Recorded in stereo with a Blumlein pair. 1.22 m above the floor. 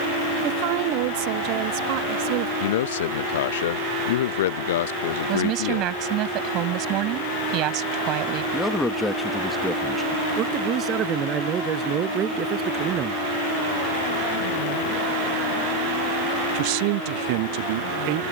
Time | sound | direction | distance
0.4 | a woman speaking | 45° right | ?
2.6 | a man speaking | 55° left | ?
5.3 | a woman speaking | 35° right | ?
8.5 | a man speaking | 5° left | ?
10.4 | a man speaking | 30° right | ?
16.6 | a man speaking | 45° right | ?